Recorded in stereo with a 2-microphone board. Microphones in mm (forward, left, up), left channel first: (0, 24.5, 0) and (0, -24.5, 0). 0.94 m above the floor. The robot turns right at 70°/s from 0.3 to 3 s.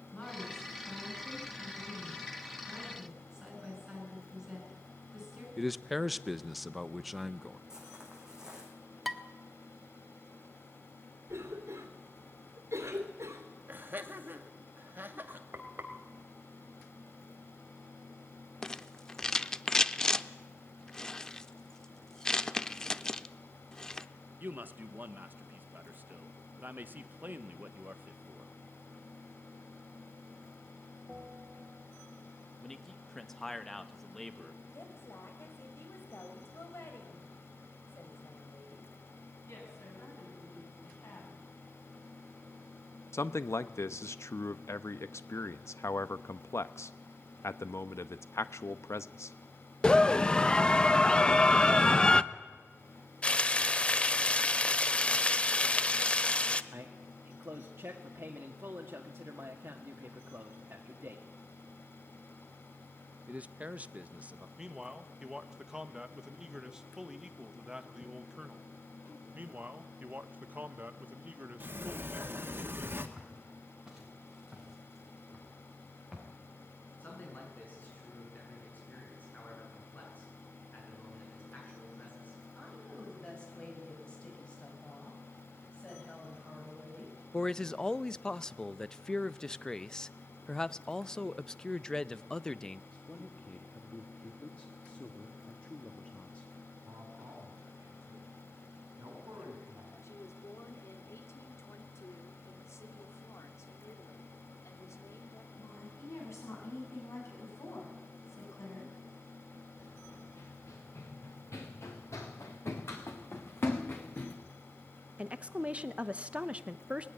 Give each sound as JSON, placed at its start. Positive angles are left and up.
{"t": 0.1, "sound": "a woman speaking", "azimuth_deg": 160, "distance_m": 8.5}
{"t": 5.6, "sound": "a man speaking", "side_deg": -5, "distance_m": 0.6}
{"t": 7.7, "sound": "footsteps", "side_deg": -10, "distance_m": 4.0}
{"t": 9.1, "sound": "dishes clattering", "side_deg": 0, "distance_m": 1.1}
{"t": 11.3, "sound": "a cough", "side_deg": -80, "distance_m": 3.0}
{"t": 13.7, "sound": "laughter", "side_deg": -45, "distance_m": 2.0}
{"t": 15.5, "sound": "frying", "side_deg": -45, "distance_m": 2.5}
{"t": 18.6, "sound": "a rattle", "side_deg": 15, "distance_m": 0.5}
{"t": 24.4, "sound": "a man speaking", "side_deg": -40, "distance_m": 1.1}
{"t": 31.1, "sound": "a bell", "side_deg": -25, "distance_m": 1.3}
{"t": 32.6, "sound": "a man speaking", "side_deg": 5, "distance_m": 1.2}
{"t": 34.7, "sound": "a woman speaking", "side_deg": 60, "distance_m": 4.5}
{"t": 39.5, "sound": "a woman speaking", "side_deg": 80, "distance_m": 8.0}
{"t": 43.1, "sound": "a man speaking", "side_deg": 70, "distance_m": 0.8}
{"t": 49.8, "sound": "a scream", "side_deg": 15, "distance_m": 0.7}
{"t": 53.2, "sound": "frying", "side_deg": 25, "distance_m": 0.7}
{"t": 56.7, "sound": "a man speaking", "side_deg": -60, "distance_m": 1.4}
{"t": 63.3, "sound": "a man speaking", "side_deg": -30, "distance_m": 0.6}
{"t": 64.6, "sound": "a man speaking", "side_deg": -15, "distance_m": 1.2}
{"t": 69.3, "sound": "a man speaking", "side_deg": -40, "distance_m": 1.0}
{"t": 71.6, "sound": "a sliding door", "side_deg": -55, "distance_m": 1.6}
{"t": 73.2, "sound": "footsteps", "side_deg": -10, "distance_m": 8.0}
{"t": 77.0, "sound": "a man speaking", "side_deg": 40, "distance_m": 9.5}
{"t": 82.5, "sound": "a woman speaking", "side_deg": 25, "distance_m": 7.0}
{"t": 87.3, "sound": "a man speaking", "side_deg": 15, "distance_m": 0.5}
{"t": 92.9, "sound": "a man speaking", "side_deg": 25, "distance_m": 1.2}
{"t": 96.8, "sound": "a man speaking", "side_deg": -75, "distance_m": 5.5}
{"t": 100.0, "sound": "a woman speaking", "side_deg": 75, "distance_m": 2.5}
{"t": 105.6, "sound": "a woman speaking", "side_deg": 75, "distance_m": 8.0}
{"t": 109.8, "sound": "running footsteps", "side_deg": 70, "distance_m": 4.5}
{"t": 115.2, "sound": "a woman speaking", "side_deg": -25, "distance_m": 0.8}